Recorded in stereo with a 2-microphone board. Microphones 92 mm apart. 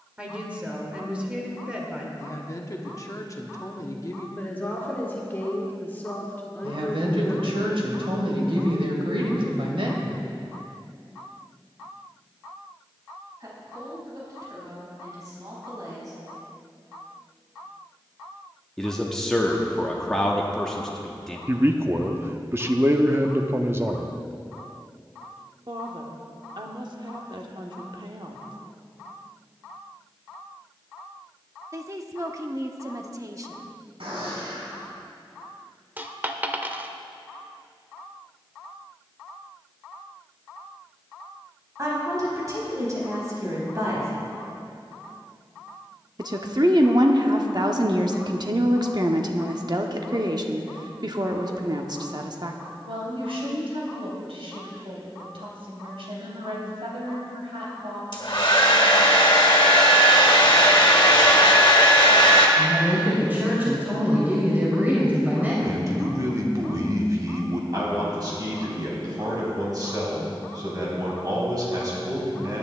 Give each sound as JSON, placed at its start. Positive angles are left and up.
{"t": 0.2, "sound": "a woman speaking", "side_deg": -15, "distance_m": 2.5}
{"t": 2.2, "sound": "a woman speaking", "side_deg": 35, "distance_m": 1.1}
{"t": 4.4, "sound": "a woman speaking", "side_deg": 20, "distance_m": 1.6}
{"t": 6.6, "sound": "a woman speaking", "side_deg": -70, "distance_m": 2.0}
{"t": 13.4, "sound": "a woman speaking", "side_deg": -45, "distance_m": 4.0}
{"t": 18.8, "sound": "a man speaking", "side_deg": 5, "distance_m": 0.9}
{"t": 21.5, "sound": "a man speaking", "side_deg": -25, "distance_m": 0.7}
{"t": 25.7, "sound": "a woman speaking", "side_deg": -55, "distance_m": 1.1}
{"t": 31.7, "sound": "a woman speaking", "side_deg": -35, "distance_m": 0.8}
{"t": 34.0, "sound": "a gunshot", "side_deg": -80, "distance_m": 3.5}
{"t": 36.0, "sound": "a dropped coin", "side_deg": -20, "distance_m": 0.7}
{"t": 41.8, "sound": "a woman speaking", "side_deg": -35, "distance_m": 5.0}
{"t": 46.2, "sound": "a woman speaking", "side_deg": -50, "distance_m": 0.9}
{"t": 52.9, "sound": "a woman speaking", "side_deg": -75, "distance_m": 3.0}
{"t": 58.1, "sound": "a hair dryer", "side_deg": 55, "distance_m": 1.8}
{"t": 62.6, "sound": "a woman speaking", "side_deg": -20, "distance_m": 2.5}
{"t": 65.6, "sound": "a man speaking", "side_deg": -40, "distance_m": 1.5}
{"t": 67.7, "sound": "a man speaking", "side_deg": -45, "distance_m": 4.0}